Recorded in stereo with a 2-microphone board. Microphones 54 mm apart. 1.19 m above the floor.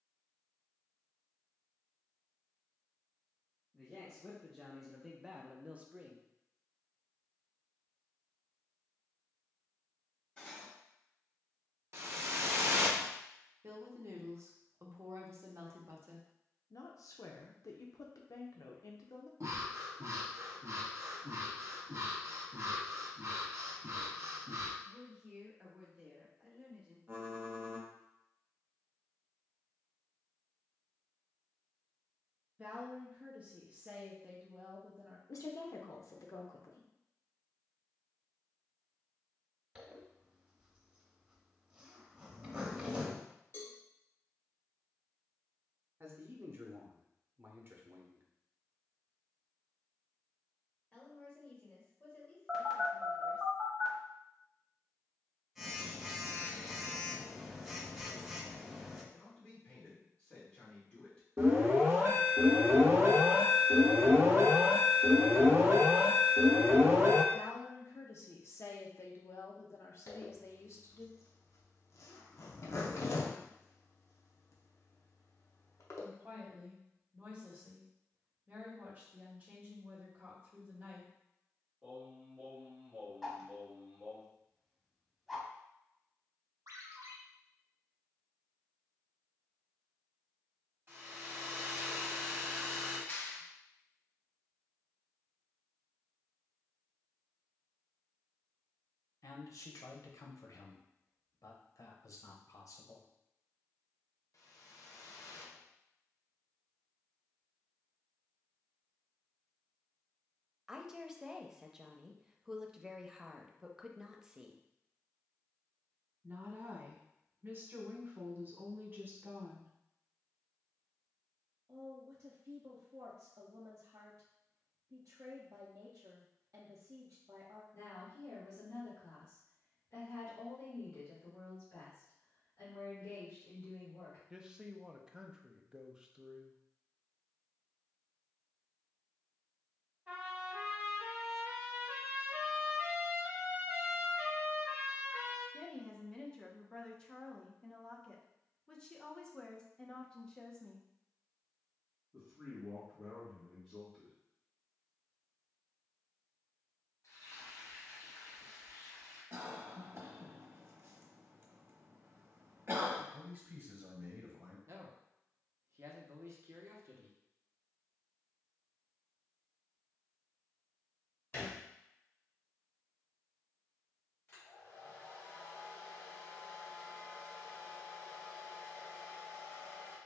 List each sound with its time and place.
3.7 s a man speaking: 10° left (ahead or behind), 1.1 m; by 6.2 s 25° right (ahead or behind), 0.6 m
10.4 s cutlery clinking: 25° left (ahead or behind), 1.8 m
11.9 s a whoosh: 55° right (ahead or behind), 0.6 m
13.6 s a woman speaking: 50° right (ahead or behind), 0.9 m
16.7 s a woman speaking: 75° left (ahead or behind), 0.5 m
19.4 s breathing: 55° right (ahead or behind), 0.6 m
24.8 s a woman speaking: 15° right (ahead or behind), 1.4 m
27.1 s typing on a keyboard: 30° right (ahead or behind), 0.7 m
32.6 s a woman speaking: 25° right (ahead or behind), 0.6 m
35.3 s a woman speaking: 80° left, 0.7 m
39.8 s a zipper: 20° right (ahead or behind), 1.0 m
43.5 s a cowbell: 40° left (ahead or behind), 0.8 m
46.0 s a man speaking: 45° right (ahead or behind), 0.7 m
50.9 s a woman speaking: 25° left (ahead or behind), 1.6 m
52.5 s a phone buzzing: 5° right (ahead or behind), 0.9 m
59.1 s a man speaking: 30° left (ahead or behind), 1.6 m
61.4 s an alarm: 40° right (ahead or behind), 1.2 m
67.3 s a woman speaking: 55° left (ahead or behind), 0.8 m
70.1 s a zipper: 65° left (ahead or behind), 0.7 m
76.0 s a woman speaking: 25° right (ahead or behind), 1.4 m
81.8 s singing: 15° right (ahead or behind), 1.4 m
83.2 s a whoosh: centre (ahead or behind), 0.8 m
86.7 s a ringtone: 70° right (ahead or behind), 0.6 m
90.9 s a hair dryer: 40° right (ahead or behind), 1.6 m
93.1 s a clap: 40° left (ahead or behind), 0.9 m
99.2 s a man speaking: 80° left, 0.8 m
104.3 s a whoosh: 75° left (ahead or behind), 0.7 m
110.7 s a woman speaking: 10° right (ahead or behind), 0.5 m
116.2 s a woman speaking: 35° right (ahead or behind), 0.8 m
121.7 s a woman speaking: 65° right (ahead or behind), 0.6 m
127.7 s a woman speaking: 60° left (ahead or behind), 1.8 m
134.3 s a man speaking: 10° right (ahead or behind), 0.5 m
140.1 s a trumpet: 25° right (ahead or behind), 1.1 m
145.5 s a woman speaking: 15° left (ahead or behind), 0.7 m
152.1 s a man speaking: 5° left (ahead or behind), 1.2 m
157.0 s frying: 80° left, 1.6 m
159.3 s a cough: 50° right (ahead or behind), 0.9 m
163.1 s a man speaking: 45° right (ahead or behind), 1.0 m
164.7 s a man speaking: 50° right (ahead or behind), 0.8 m
171.3 s a thud: 40° left (ahead or behind), 1.7 m
174.3 s a hair dryer: 45° left (ahead or behind), 1.5 m